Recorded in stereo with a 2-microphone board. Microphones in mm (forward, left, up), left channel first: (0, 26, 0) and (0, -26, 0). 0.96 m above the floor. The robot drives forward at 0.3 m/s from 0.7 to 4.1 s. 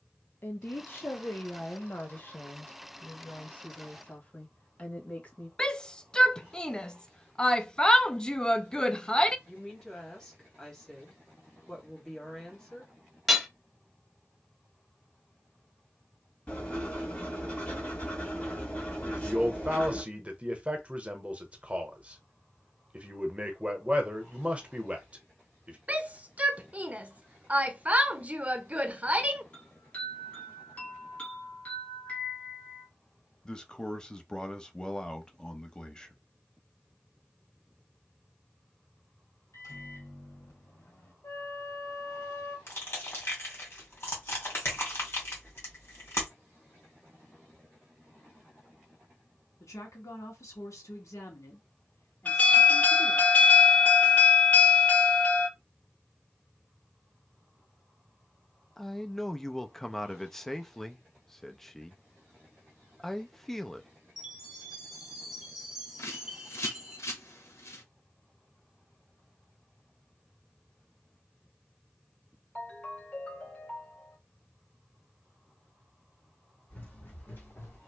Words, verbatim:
Indeed, Cherie, I am not ashamed, rejoined she very softly, and it makes me... Mister Penis, I found you a good hiding... You mean to ask, I said, what will be our answer? It's the old fallacy that the effect resembles its cause. If you would make wet weather, you must be wet. If Mister Penis, I found you a good hiding... This chorus has brought us well out on the glacier. The tracker got off his horse to examine it, and stepping to the earth, I know you will come out of it safely, said she. I feel it.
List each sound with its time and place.
0.4 s a woman speaking: 40° left (ahead or behind), 0.9 m; by 5.5 s 30° left (ahead or behind), 1.2 m
5.6 s a shout: 15° left (ahead or behind), 0.5 m
9.5 s a woman speaking: 5° left (ahead or behind), 2 m
13.3 s hammering: 5° right (ahead or behind), 1.0 m
16.5 s writing: 20° left (ahead or behind), 2.5 m
19.0 s a man speaking: 25° right (ahead or behind), 0.9 m
25.9 s a shout: 30° right (ahead or behind), 0.7 m
29.5 s a chime: 25° left (ahead or behind), 2 m
33.5 s a man speaking: 15° left (ahead or behind), 0.6 m
39.5 s a microwave: 75° left (ahead or behind), 2 m
41.2 s a flute: 70° left (ahead or behind), 1.8 m
42.7 s crushing: 55° left (ahead or behind), 2.5 m
49.6 s a woman speaking: 85° left, 1.7 m
52.2 s an alarm: 25° left (ahead or behind), 2 m
58.8 s a man speaking: 5° left (ahead or behind), 0.5 m
64.2 s a chime: 5° right (ahead or behind), 1.6 m
66.0 s a bird: 65° left (ahead or behind), 1.1 m
72.5 s a ringtone: 25° left (ahead or behind), 2.5 m
76.7 s running footsteps: 30° left (ahead or behind), 2.5 m; by 77.8 s 55° left (ahead or behind), 2 m